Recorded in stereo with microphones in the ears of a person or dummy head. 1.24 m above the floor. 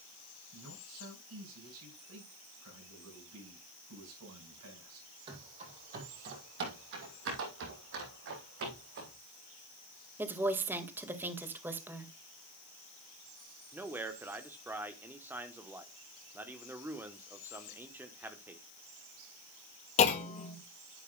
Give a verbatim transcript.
Not so easy as you think, cried the little bee who was flying past. Its voice sank to the faintest whisper. Nowhere could I descry any signs of life, not even the ruins of some ancient habitation.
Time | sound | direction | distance
0.5 | a man speaking | 85° right | 5.5 m
5.3 | running footsteps | 30° right (ahead or behind) | 2.5 m
10.2 | a woman speaking | 5° right (ahead or behind) | 1.7 m
13.7 | a man speaking | 15° right (ahead or behind) | 1.0 m
20.0 | a clunk | 45° left (ahead or behind) | 1.6 m